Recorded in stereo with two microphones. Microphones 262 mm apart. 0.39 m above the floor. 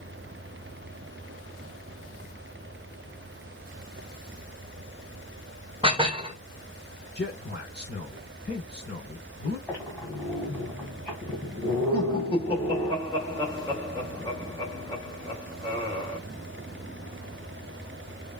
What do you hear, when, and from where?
5.8 s dishes clattering: 20° right (ahead or behind), 0.6 m
7.2 s a man speaking: 40° left (ahead or behind), 1.8 m
9.7 s a squeak: 5° left (ahead or behind), 1.2 m
11.9 s laughter: 20° left (ahead or behind), 1.2 m